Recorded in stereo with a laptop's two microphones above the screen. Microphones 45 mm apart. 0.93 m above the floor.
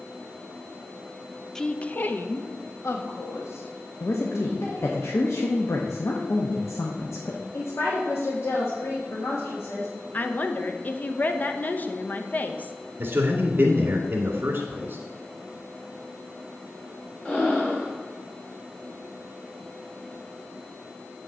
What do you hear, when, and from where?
1.6 s a woman speaking: 10° left (ahead or behind), 0.6 m; by 5.0 s 80° left, 2.5 m
4.0 s a man speaking: 75° left (ahead or behind), 0.8 m
7.5 s a woman speaking: 70° left (ahead or behind), 1.4 m
10.1 s a woman speaking: 35° left (ahead or behind), 0.7 m
13.0 s a man speaking: 45° right (ahead or behind), 2 m
17.2 s breathing: 30° left (ahead or behind), 1.4 m